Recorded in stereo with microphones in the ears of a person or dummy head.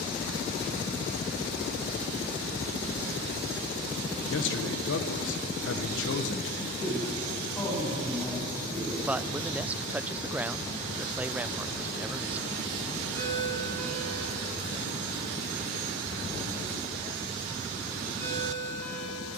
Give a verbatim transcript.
Yesterday, Douglas had been chosen to But when the nest touches the ground, the clay rampart is never missing.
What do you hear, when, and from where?
4.3 s a man speaking: 60° left (ahead or behind), 1.7 m
6.8 s a man speaking: 10° left (ahead or behind), 9 m
9.1 s a man speaking: 15° right (ahead or behind), 0.8 m
13.2 s a ringtone: 5° left (ahead or behind), 8.5 m